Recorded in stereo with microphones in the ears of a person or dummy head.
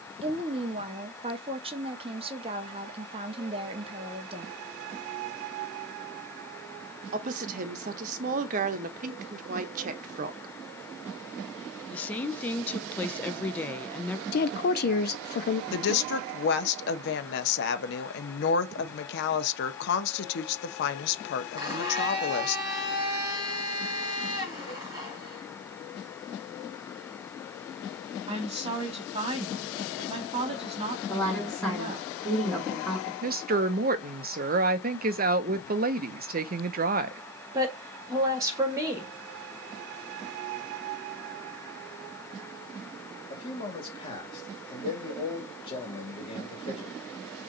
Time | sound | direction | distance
0.2 | a woman speaking | 20° right (ahead or behind) | 0.5 m
7.1 | a woman speaking | 45° right (ahead or behind) | 0.8 m
11.9 | a woman speaking | 15° left (ahead or behind) | 0.5 m
14.3 | a woman speaking | 50° left (ahead or behind) | 0.6 m
15.7 | a woman speaking | 65° left (ahead or behind) | 0.8 m
21.6 | a blender | 25° right (ahead or behind) | 2.5 m
28.3 | a woman speaking | 35° right (ahead or behind) | 1.8 m
31.1 | a woman speaking | centre (ahead or behind) | 2.5 m
33.2 | a woman speaking | 45° right (ahead or behind) | 0.5 m
37.5 | a woman speaking | 20° right (ahead or behind) | 1.3 m
43.3 | a man speaking | 25° left (ahead or behind) | 2.5 m